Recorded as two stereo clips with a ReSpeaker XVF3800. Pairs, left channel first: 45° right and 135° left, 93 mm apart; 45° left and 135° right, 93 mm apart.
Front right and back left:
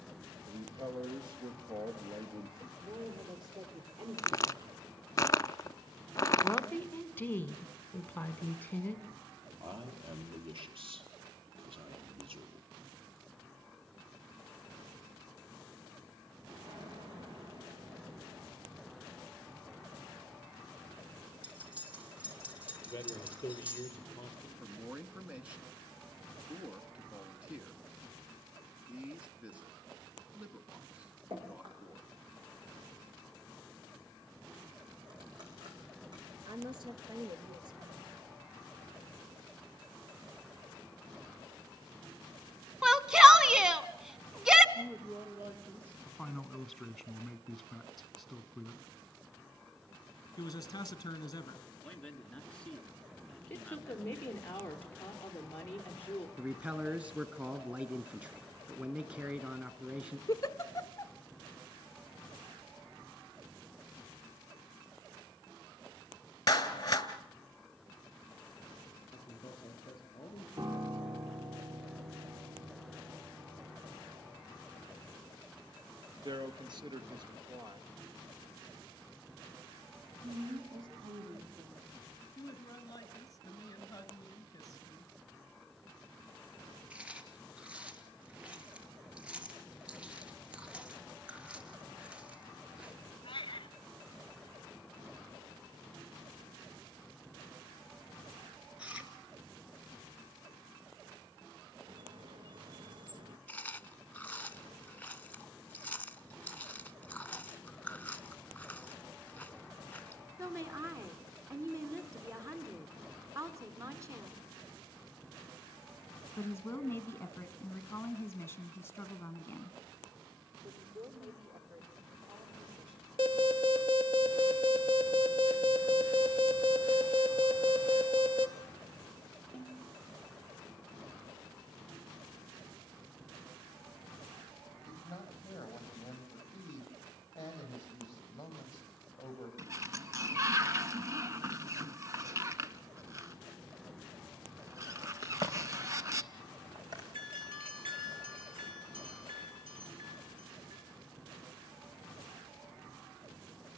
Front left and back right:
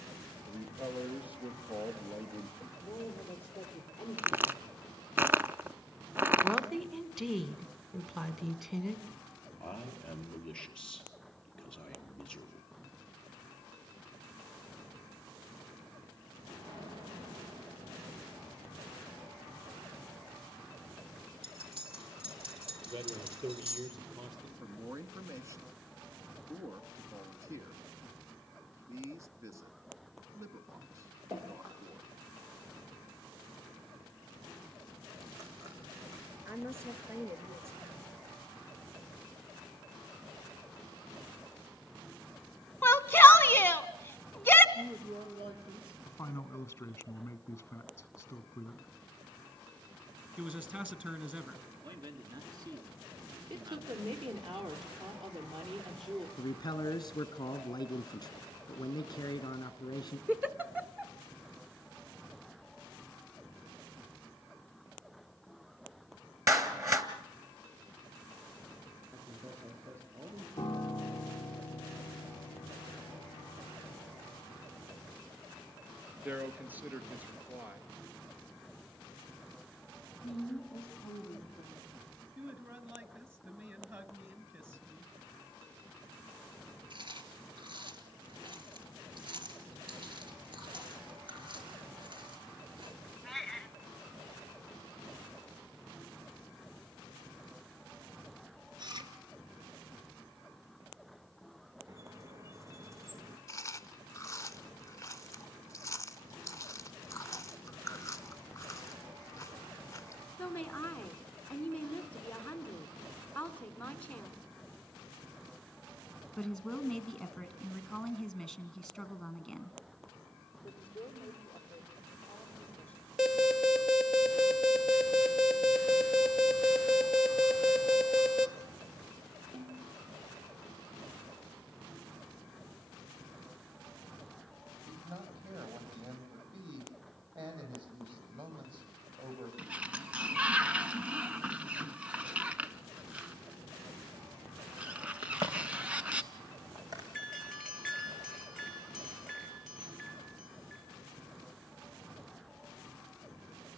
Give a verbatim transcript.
Recoveries with Ford labeled. Wealthy indeed, replied the lieutenant. I am malicious, because I am miserable. Veteran of thirty years of constant. For more information or to volunteer, please visit LibriVox dot org. I must have fainted, he exclaimed. We'll kill you! Get a final illustration will make these facts still clearer. He was as taciturn as ever. Oinven did not see them. It took them maybe an hour to count all the money and jewels. The repellers were called light infantry, but when they carried on operation... Darrow considered his reply. The meat was hungry for me. You would run like this to me and hug me and kiss me. So may I, and you may live to be a hundred. I'll take my chance. But as Will made the effort in recalling his mission, he struggled on again. But as Will made the effort in recalling his mission. He did not care what the end would be, and in his lucid moments over...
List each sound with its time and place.
0.5 s a man speaking: 155° left, 3.5 m
2.8 s a man speaking: 110° left, 4 m
4.2 s a crack: 80° right, 0.6 m
6.4 s a woman speaking: 55° right, 1.2 m
9.6 s a man speaking: 125° left, 3.5 m
16.5 s an explosion: straight behind, 8.5 m
21.4 s cutlery clinking: 150° right, 2.5 m
22.9 s a man speaking: 105° right, 3.5 m
24.6 s a man speaking: 160° right, 1.3 m
31.3 s dripping: 170° left, 8.5 m
36.5 s a woman speaking: 165° left, 2 m
42.8 s a shout: 60° left, 1.1 m
44.8 s a man speaking: 155° right, 6.5 m
46.0 s a man speaking: 45° left, 1.5 m
50.4 s a man speaking: 70° right, 1.8 m
51.8 s a man speaking: 120° right, 1.9 m
53.5 s a woman speaking: 110° right, 3.5 m
56.4 s a man speaking: 65° left, 1.5 m
60.3 s a giggle: 75° right, 1.0 m
66.5 s a clap: 85° right, 2 m
69.1 s a man speaking: 85° right, 5.5 m
70.6 s a piano: 95° left, 5 m
76.2 s a man speaking: 155° left, 2.0 m
80.2 s a woman speaking: 130° left, 5.5 m
82.3 s a man speaking: 80° right, 2 m
86.9 s chewing: 150° right, 3 m
93.2 s a cat meowing: 45° right, 1.0 m
98.8 s chewing: 150° right, 2.5 m
101.9 s a squeak: 165° left, 1.3 m
103.5 s chewing: 15° left, 0.6 m
110.4 s a woman speaking: 105° left, 1.9 m
116.4 s a woman speaking: 35° right, 1.6 m
120.6 s a woman speaking: 115° left, 7 m
123.2 s an alarm: 140° left, 2 m
129.5 s a snare drum: 120° right, 5 m
134.8 s a man speaking: 100° right, 7 m
139.6 s a sliding door: 160° left, 0.8 m
145.2 s a crack: straight behind, 5.5 m
147.1 s a doorbell: 135° left, 4.5 m